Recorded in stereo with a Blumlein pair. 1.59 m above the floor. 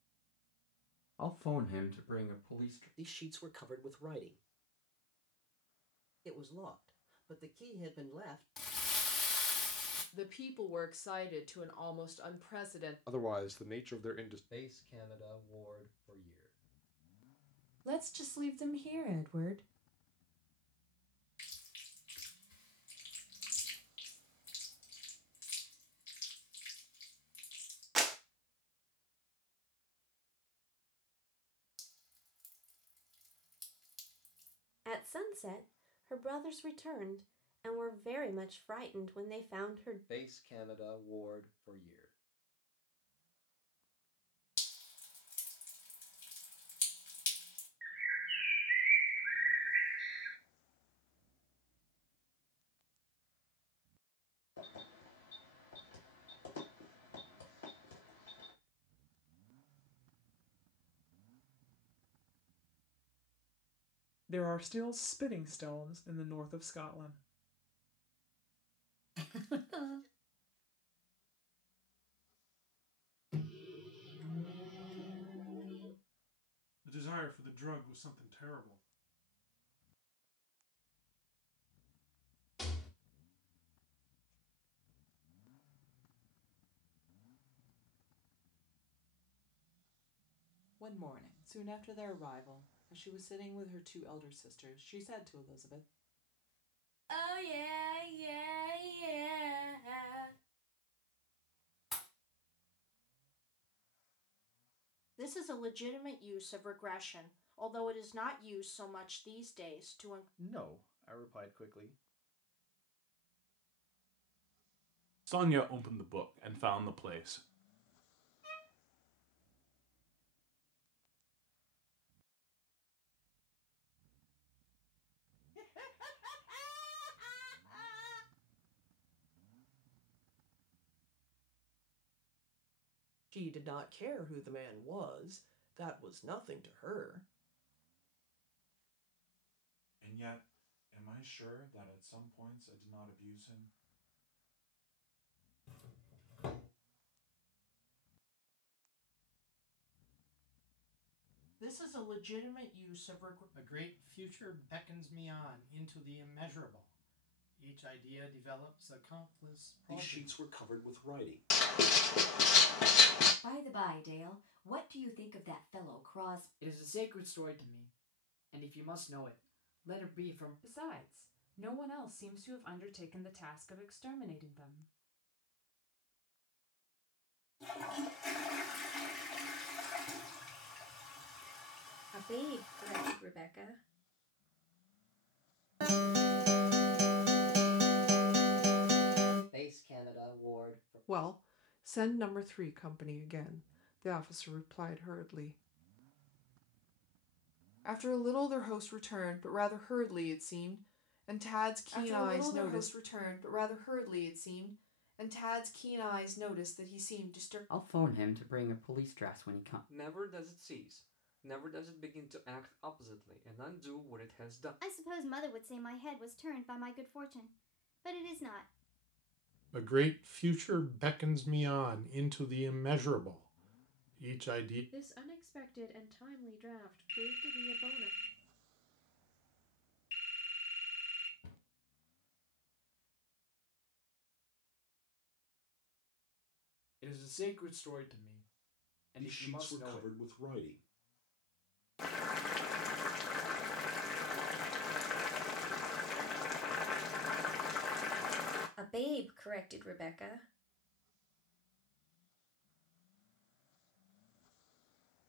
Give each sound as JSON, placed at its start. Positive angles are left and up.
{"t": 1.2, "sound": "a man speaking", "azimuth_deg": 25, "distance_m": 0.6}
{"t": 3.0, "sound": "a man speaking", "azimuth_deg": -15, "distance_m": 0.8}
{"t": 6.2, "sound": "a woman speaking", "azimuth_deg": -15, "distance_m": 0.8}
{"t": 8.6, "sound": "crumpling", "azimuth_deg": 25, "distance_m": 0.9}
{"t": 10.1, "sound": "a woman speaking", "azimuth_deg": 40, "distance_m": 0.7}
{"t": 13.1, "sound": "a man speaking", "azimuth_deg": 5, "distance_m": 0.6}
{"t": 14.5, "sound": "a man speaking", "azimuth_deg": 15, "distance_m": 1.1}
{"t": 17.9, "sound": "a woman speaking", "azimuth_deg": -40, "distance_m": 0.7}
{"t": 21.4, "sound": "chewing", "azimuth_deg": 60, "distance_m": 1.3}
{"t": 27.9, "sound": "a clap", "azimuth_deg": -15, "distance_m": 0.5}
{"t": 31.8, "sound": "dripping", "azimuth_deg": 0, "distance_m": 1.4}
{"t": 34.9, "sound": "a woman speaking", "azimuth_deg": -10, "distance_m": 0.9}
{"t": 40.1, "sound": "a man speaking", "azimuth_deg": 40, "distance_m": 0.8}
{"t": 44.6, "sound": "dripping", "azimuth_deg": 65, "distance_m": 1.5}
{"t": 47.8, "sound": "a bird", "azimuth_deg": -15, "distance_m": 0.6}
{"t": 54.6, "sound": "keys jangling", "azimuth_deg": 70, "distance_m": 1.5}
{"t": 64.3, "sound": "a woman speaking", "azimuth_deg": 15, "distance_m": 0.8}
{"t": 69.2, "sound": "a giggle", "azimuth_deg": -10, "distance_m": 0.7}
{"t": 73.3, "sound": "a microwave", "azimuth_deg": 5, "distance_m": 0.8}
{"t": 76.8, "sound": "a man speaking", "azimuth_deg": 70, "distance_m": 1.6}
{"t": 82.6, "sound": "a rattle", "azimuth_deg": 15, "distance_m": 1.0}
{"t": 90.8, "sound": "a woman speaking", "azimuth_deg": 30, "distance_m": 1.0}
{"t": 97.1, "sound": "singing", "azimuth_deg": -55, "distance_m": 0.8}
{"t": 101.9, "sound": "a pop", "azimuth_deg": 5, "distance_m": 1.1}
{"t": 105.2, "sound": "a woman speaking", "azimuth_deg": 20, "distance_m": 0.9}
{"t": 110.4, "sound": "a man speaking", "azimuth_deg": 0, "distance_m": 0.7}
{"t": 115.3, "sound": "a man speaking", "azimuth_deg": -45, "distance_m": 0.5}
{"t": 118.4, "sound": "a violin", "azimuth_deg": 55, "distance_m": 1.0}
{"t": 125.5, "sound": "laughter", "azimuth_deg": 65, "distance_m": 1.1}
{"t": 133.3, "sound": "a woman speaking", "azimuth_deg": -45, "distance_m": 0.6}
{"t": 140.0, "sound": "a man speaking", "azimuth_deg": 70, "distance_m": 1.1}
{"t": 145.7, "sound": "a doorbell", "azimuth_deg": 30, "distance_m": 1.2}
{"t": 151.6, "sound": "a woman speaking", "azimuth_deg": 60, "distance_m": 1.4}
{"t": 153.5, "sound": "a man speaking", "azimuth_deg": 70, "distance_m": 1.6}
{"t": 159.9, "sound": "a man speaking", "azimuth_deg": 65, "distance_m": 1.1}
{"t": 161.5, "sound": "writing", "azimuth_deg": 45, "distance_m": 0.7}
{"t": 163.4, "sound": "a woman speaking", "azimuth_deg": 70, "distance_m": 1.7}
{"t": 166.6, "sound": "a man speaking", "azimuth_deg": 70, "distance_m": 1.3}
{"t": 170.6, "sound": "a woman speaking", "azimuth_deg": -10, "distance_m": 1.1}
{"t": 177.6, "sound": "a toilet flushing", "azimuth_deg": 15, "distance_m": 1.2}
{"t": 182.1, "sound": "a woman speaking", "azimuth_deg": 0, "distance_m": 0.8}
{"t": 185.8, "sound": "a guitar", "azimuth_deg": -40, "distance_m": 0.8}
{"t": 189.5, "sound": "a man speaking", "azimuth_deg": 65, "distance_m": 1.0}
{"t": 191.1, "sound": "a woman speaking", "azimuth_deg": 30, "distance_m": 0.6}
{"t": 197.8, "sound": "a woman speaking", "azimuth_deg": 30, "distance_m": 0.8}
{"t": 201.9, "sound": "a woman speaking", "azimuth_deg": 55, "distance_m": 0.9}
{"t": 207.7, "sound": "a man speaking", "azimuth_deg": 60, "distance_m": 0.6}
{"t": 209.9, "sound": "a man speaking", "azimuth_deg": -5, "distance_m": 1.0}
{"t": 214.8, "sound": "a woman speaking", "azimuth_deg": 10, "distance_m": 0.9}
{"t": 219.7, "sound": "a man speaking", "azimuth_deg": -35, "distance_m": 0.7}
{"t": 224.9, "sound": "a woman speaking", "azimuth_deg": 5, "distance_m": 0.7}
{"t": 227.1, "sound": "a phone ringing", "azimuth_deg": 55, "distance_m": 1.5}
{"t": 231.4, "sound": "a cupboard door", "azimuth_deg": 65, "distance_m": 1.5}
{"t": 237.0, "sound": "a man speaking", "azimuth_deg": 30, "distance_m": 1.0}
{"t": 239.2, "sound": "a man speaking", "azimuth_deg": 50, "distance_m": 0.8}
{"t": 242.0, "sound": "boiling", "azimuth_deg": 25, "distance_m": 0.7}
{"t": 248.8, "sound": "a woman speaking", "azimuth_deg": -5, "distance_m": 0.9}